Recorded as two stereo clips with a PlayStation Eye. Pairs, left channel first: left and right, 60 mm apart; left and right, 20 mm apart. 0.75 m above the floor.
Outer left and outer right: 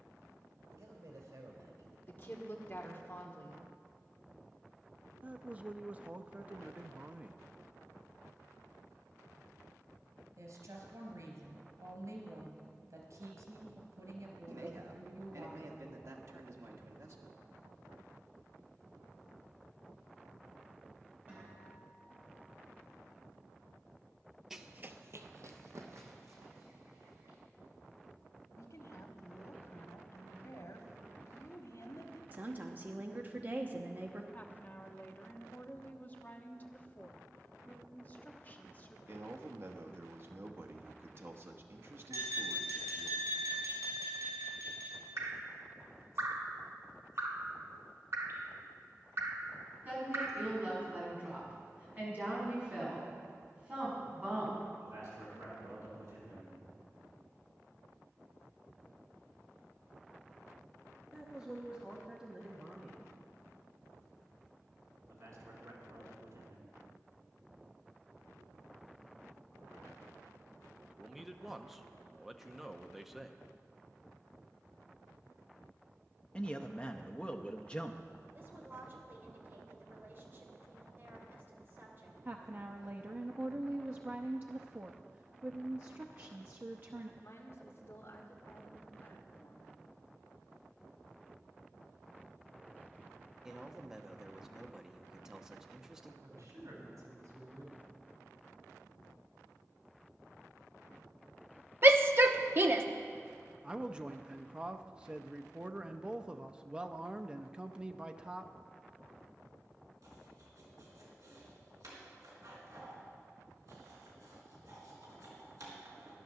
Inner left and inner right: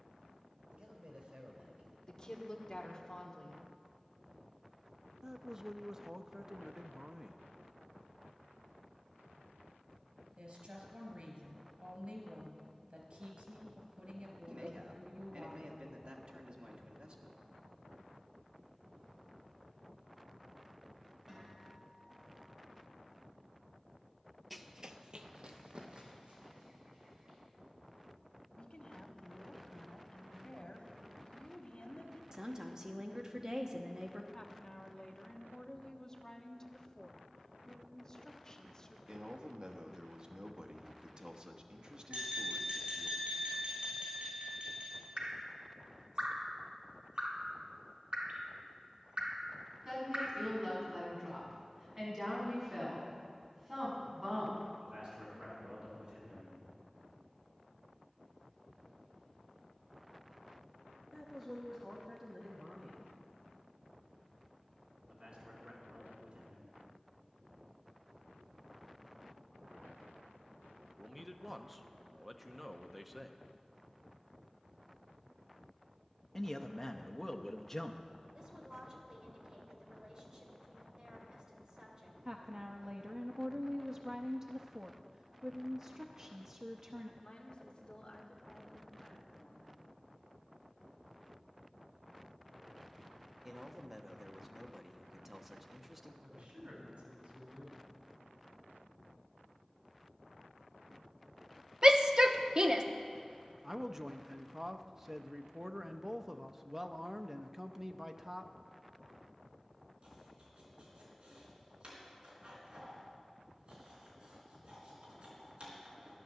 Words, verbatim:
The elevator therapy. The kid looked at her fondly. That was when he was confident in living high. They're struck one region, only one, that keeps me from putting a book it may have, and it may have been that that turned his mind to investment. You can have little Una in there between him and... Sometimes he lingered for days in the neighborhood. Half an hour later, an orderly was riding to the fort with instructions to... In all the meadow, there was nobody who could tell such interesting stories as the... Suddenly, ill luck let him drop, and down we fell. Thump, bump. The last riffraff brought up with him and... That was when he was confident in living high. The last riffraff brought up with him and... We'll meet at once. I'll let you know what they say. Any other man in the world would have jumped. This would logically indicate that the relationship between the therapist and the subject... Half an hour later, an orderly was riding to the fort with instructions to return... Miners had still occupied the platform. In all the meadow, there was nobody who could tell such interesting... The sugar bits of Zulu. Mister Penis! I will join Pencroft, said the reporter, and both of us, well armed and accompanied by Top...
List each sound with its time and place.
0.7 s a man speaking: 70° right (ahead or behind), 2.5 m
2.1 s a woman speaking: 35° left (ahead or behind), 1.8 m
5.2 s a man speaking: 30° right (ahead or behind), 0.5 m
10.4 s a woman speaking: 65° right (ahead or behind), 3.5 m
14.5 s a man speaking: 65° right (ahead or behind), 1.6 m
21.3 s a guitar: 35° right (ahead or behind), 5 m
24.5 s running footsteps: 5° right (ahead or behind), 0.8 m; by 27.4 s 55° right (ahead or behind), 4.5 m
28.6 s a woman speaking: 65° left (ahead or behind), 1.7 m
32.3 s a woman speaking: 35° right (ahead or behind), 0.9 m
34.3 s a woman speaking: 30° left (ahead or behind), 1.3 m
39.1 s a man speaking: 45° right (ahead or behind), 1.2 m
42.1 s tapping: 80° right, 6.5 m
45.2 s dripping: 55° right (ahead or behind), 1.6 m
49.9 s a woman speaking: 30° right (ahead or behind), 6 m
54.8 s a man speaking: 60° right (ahead or behind), 7 m
61.1 s a man speaking: 15° right (ahead or behind), 1.3 m
65.1 s a man speaking: 75° right (ahead or behind), 3.5 m
70.9 s a man speaking: 5° right (ahead or behind), 0.8 m
76.3 s a man speaking: 15° left (ahead or behind), 0.6 m
78.3 s a woman speaking: 40° right (ahead or behind), 2.5 m
82.2 s a woman speaking: 35° right (ahead or behind), 0.7 m
87.2 s a woman speaking: 50° left (ahead or behind), 1.6 m
93.4 s a man speaking: 10° right (ahead or behind), 0.9 m
96.2 s a man speaking: 80° right, 4.5 m
101.8 s a shout: 40° right (ahead or behind), 1.0 m
103.6 s a man speaking: 20° right (ahead or behind), 0.6 m
110.0 s chopping: 70° right (ahead or behind), 3.5 m